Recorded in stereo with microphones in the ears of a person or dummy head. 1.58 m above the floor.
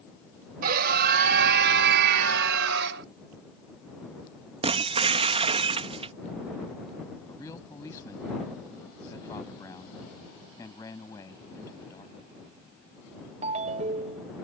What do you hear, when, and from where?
0.6 s a scream: 55° right (ahead or behind); by 3.0 s 70° right (ahead or behind)
4.6 s breaking glass: 30° right (ahead or behind)
7.3 s a man speaking: 20° left (ahead or behind)
13.4 s a ringtone: 35° right (ahead or behind)